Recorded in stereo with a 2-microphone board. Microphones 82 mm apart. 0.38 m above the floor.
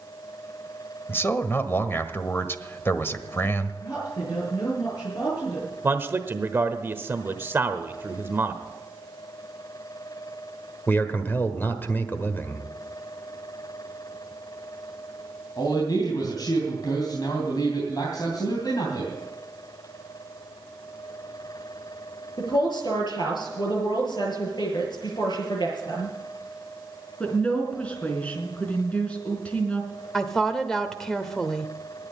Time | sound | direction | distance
1.1 | a man speaking | 30° left (ahead or behind) | 1.3 m
3.8 | a woman speaking | 55° left (ahead or behind) | 6.5 m
5.8 | a man speaking | 30° right (ahead or behind) | 1.1 m
10.9 | a man speaking | 25° left (ahead or behind) | 1.6 m
15.6 | a man speaking | 50° left (ahead or behind) | 3.5 m
22.4 | a woman speaking | 65° left (ahead or behind) | 6.5 m
27.2 | a woman speaking | 15° left (ahead or behind) | 4 m
30.1 | a woman speaking | 5° left (ahead or behind) | 1.1 m